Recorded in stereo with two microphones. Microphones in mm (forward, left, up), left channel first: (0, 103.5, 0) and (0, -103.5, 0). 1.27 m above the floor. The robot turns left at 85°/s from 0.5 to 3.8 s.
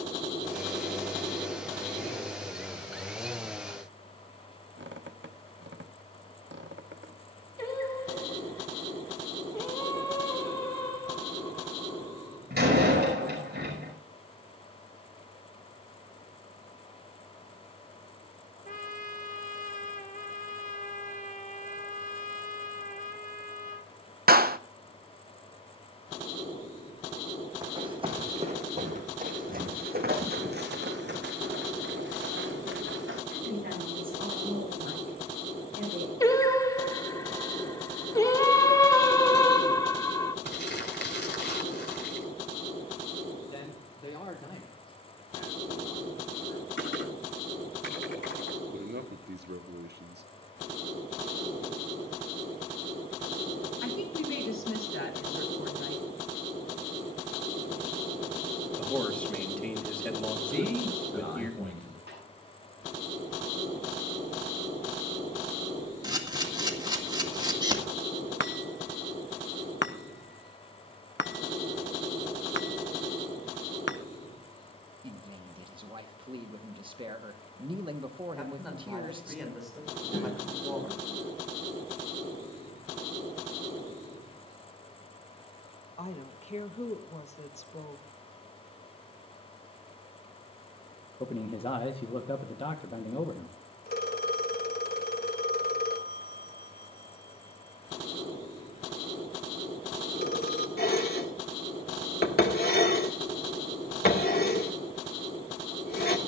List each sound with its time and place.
4.8 s a squeak: 60° right (ahead or behind), 1.0 m
7.6 s singing: 20° left (ahead or behind), 3 m
12.5 s a door slam: 50° right (ahead or behind), 5.5 m
18.6 s a trumpet: 40° left (ahead or behind), 1.4 m
24.3 s a clap: 50° right (ahead or behind), 0.7 m
27.6 s running footsteps: 20° right (ahead or behind), 3.5 m; by 33.2 s 70° right (ahead or behind), 5.5 m
33.3 s a woman speaking: 45° right (ahead or behind), 9.5 m
36.2 s singing: 15° left (ahead or behind), 0.9 m
40.5 s crumpling: 55° left (ahead or behind), 3 m
43.5 s a man speaking: 25° left (ahead or behind), 1.5 m
46.8 s typing on a keyboard: 60° left (ahead or behind), 9 m
48.7 s a man speaking: 55° right (ahead or behind), 1.0 m
53.8 s a woman speaking: 85° left, 3.5 m
58.8 s a man speaking: 5° left (ahead or behind), 2.0 m
60.5 s a man speaking: 5° left (ahead or behind), 8.5 m
62.1 s a snare drum: 55° right (ahead or behind), 9 m
66.0 s a camera shutter: 20° right (ahead or behind), 2.0 m
68.4 s a chime: 60° left (ahead or behind), 1.0 m
75.0 s a man speaking: 25° right (ahead or behind), 1.2 m
78.3 s a man speaking: centre (ahead or behind), 5.5 m
80.1 s a piano: 30° left (ahead or behind), 9.5 m
86.0 s a woman speaking: 30° left (ahead or behind), 1.1 m
91.2 s a man speaking: 25° left (ahead or behind), 1.1 m
93.9 s a phone ringing: 50° left (ahead or behind), 1.2 m
100.8 s dishes clattering: 50° left (ahead or behind), 1.8 m